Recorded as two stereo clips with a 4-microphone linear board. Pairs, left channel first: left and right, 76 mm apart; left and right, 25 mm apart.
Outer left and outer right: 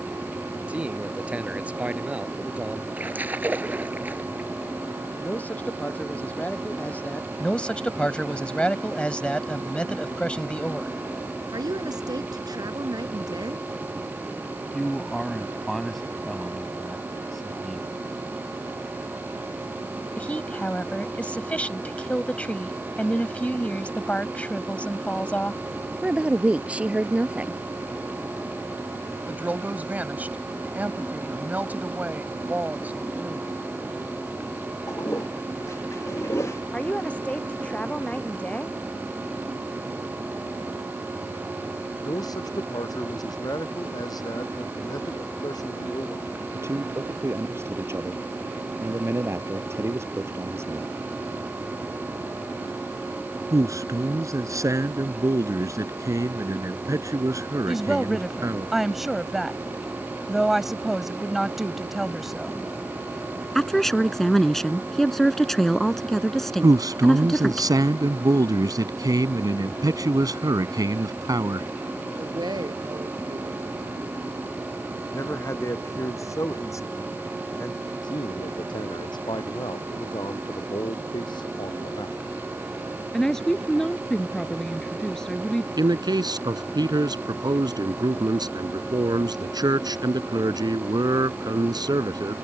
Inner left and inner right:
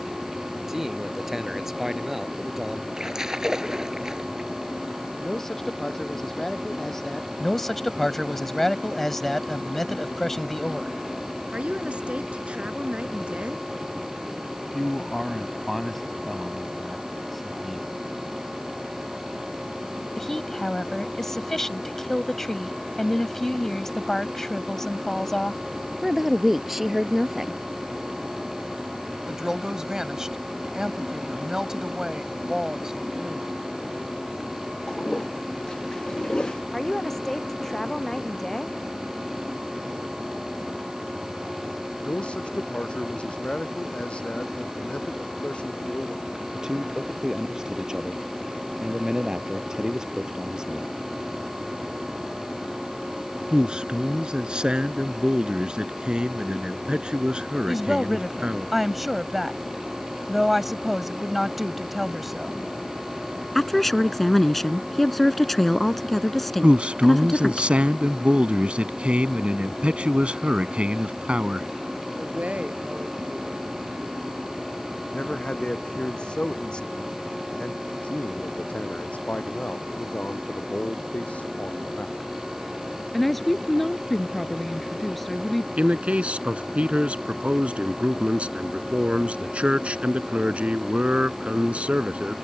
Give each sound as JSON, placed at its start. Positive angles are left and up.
{"t": 0.7, "sound": "a man speaking", "side_deg": -15}
{"t": 3.0, "sound": "a splash", "side_deg": -25}
{"t": 5.2, "sound": "a man speaking", "side_deg": 20}
{"t": 7.4, "sound": "a man speaking", "side_deg": 15}
{"t": 11.5, "sound": "a woman speaking", "side_deg": -60}
{"t": 14.7, "sound": "a man speaking", "side_deg": 5}
{"t": 20.2, "sound": "a woman speaking", "side_deg": 15}
{"t": 26.0, "sound": "a woman speaking", "side_deg": -15}
{"t": 29.3, "sound": "a woman speaking", "side_deg": -25}
{"t": 34.9, "sound": "a toilet flushing", "side_deg": 40}
{"t": 36.7, "sound": "a woman speaking", "side_deg": 15}
{"t": 42.0, "sound": "a man speaking", "side_deg": 55}
{"t": 46.5, "sound": "a man speaking", "side_deg": -35}
{"t": 53.5, "sound": "a man speaking", "side_deg": -45}
{"t": 57.7, "sound": "a woman speaking", "side_deg": -5}
{"t": 63.5, "sound": "a woman speaking", "side_deg": 5}
{"t": 66.6, "sound": "a man speaking", "side_deg": -55}
{"t": 72.2, "sound": "a woman speaking", "side_deg": -70}
{"t": 75.1, "sound": "a man speaking", "side_deg": 40}
{"t": 78.0, "sound": "a man speaking", "side_deg": 75}
{"t": 83.1, "sound": "a woman speaking", "side_deg": 10}
{"t": 85.8, "sound": "a man speaking", "side_deg": -65}